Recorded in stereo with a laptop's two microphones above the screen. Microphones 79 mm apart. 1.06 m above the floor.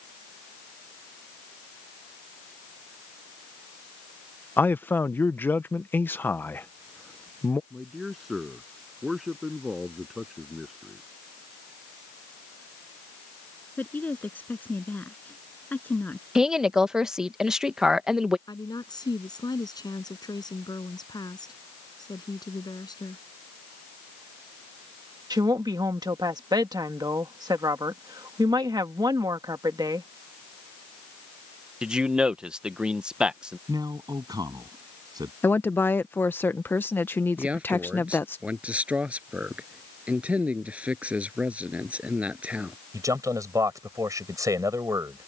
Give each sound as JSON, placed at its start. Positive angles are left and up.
{"t": 4.6, "sound": "a man speaking", "side_deg": 25}
{"t": 7.7, "sound": "a man speaking", "side_deg": -5}
{"t": 13.8, "sound": "a woman speaking", "side_deg": 20}
{"t": 16.4, "sound": "a woman speaking", "side_deg": -5}
{"t": 18.5, "sound": "a woman speaking", "side_deg": 60}
{"t": 25.3, "sound": "a woman speaking", "side_deg": -60}
{"t": 31.8, "sound": "a man speaking", "side_deg": -10}
{"t": 33.7, "sound": "a man speaking", "side_deg": -55}
{"t": 35.4, "sound": "a woman speaking", "side_deg": 25}
{"t": 37.4, "sound": "a man speaking", "side_deg": -15}
{"t": 42.9, "sound": "a man speaking", "side_deg": -45}